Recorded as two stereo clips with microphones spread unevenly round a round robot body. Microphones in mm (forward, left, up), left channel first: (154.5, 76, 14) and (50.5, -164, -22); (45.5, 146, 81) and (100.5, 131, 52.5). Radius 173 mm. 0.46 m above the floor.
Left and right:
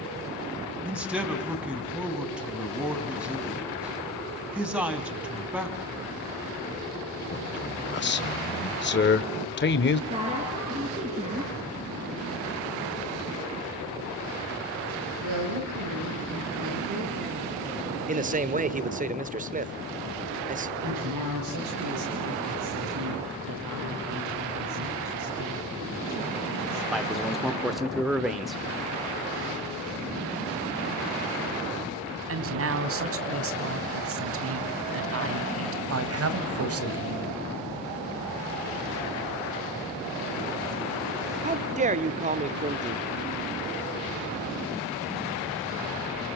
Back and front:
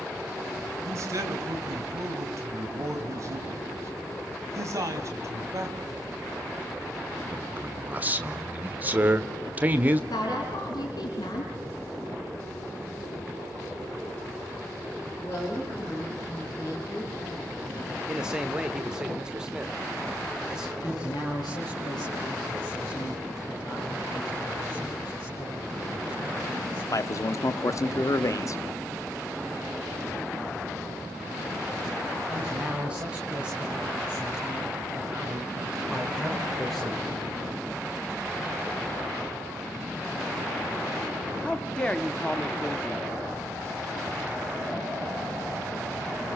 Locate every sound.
0.8 s a man speaking: 30° right, 4 m
7.3 s a man speaking: 20° left, 1.3 m
10.1 s a woman speaking: 175° left, 5.5 m
15.2 s a woman speaking: 120° right, 6.5 m
18.1 s a man speaking: 70° right, 1.1 m
20.8 s a woman speaking: 155° right, 8.5 m
26.9 s a man speaking: 175° left, 1.1 m
32.3 s a woman speaking: 85° right, 3 m
35.9 s a man speaking: 95° right, 2.5 m
41.4 s a man speaking: 95° right, 0.8 m